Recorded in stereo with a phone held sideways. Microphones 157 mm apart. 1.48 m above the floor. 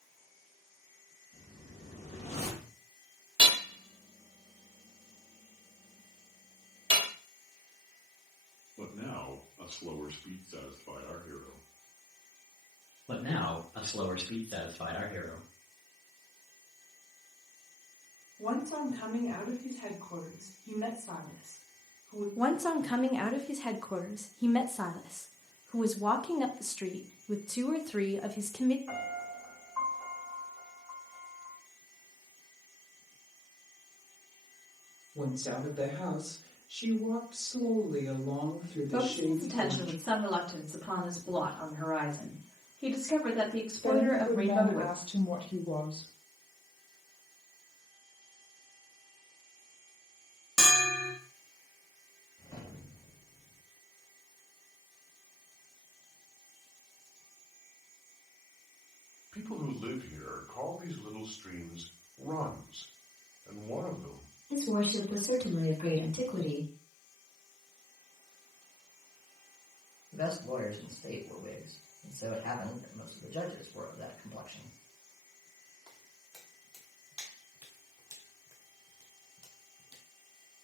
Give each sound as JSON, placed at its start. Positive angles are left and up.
{"t": 1.3, "sound": "a whoosh", "side_deg": 45, "distance_m": 1.3}
{"t": 3.4, "sound": "hammering", "side_deg": -35, "distance_m": 0.8}
{"t": 8.8, "sound": "a man speaking", "side_deg": 30, "distance_m": 1.9}
{"t": 13.1, "sound": "a man speaking", "side_deg": 10, "distance_m": 1.4}
{"t": 18.4, "sound": "a woman speaking", "side_deg": 45, "distance_m": 2.5}
{"t": 22.4, "sound": "a woman speaking", "side_deg": 0, "distance_m": 0.6}
{"t": 28.9, "sound": "a piano", "side_deg": -5, "distance_m": 2.0}
{"t": 35.1, "sound": "a woman speaking", "side_deg": 0, "distance_m": 2.0}
{"t": 38.9, "sound": "a woman speaking", "side_deg": 5, "distance_m": 1.8}
{"t": 43.8, "sound": "a woman speaking", "side_deg": 35, "distance_m": 1.1}
{"t": 50.6, "sound": "a bell", "side_deg": 5, "distance_m": 1.0}
{"t": 52.4, "sound": "a whoosh", "side_deg": 25, "distance_m": 1.0}
{"t": 59.3, "sound": "a man speaking", "side_deg": -5, "distance_m": 2.0}
{"t": 64.5, "sound": "a woman speaking", "side_deg": 45, "distance_m": 2.5}
{"t": 70.1, "sound": "a man speaking", "side_deg": 55, "distance_m": 1.9}
{"t": 75.9, "sound": "footsteps", "side_deg": 5, "distance_m": 2.5}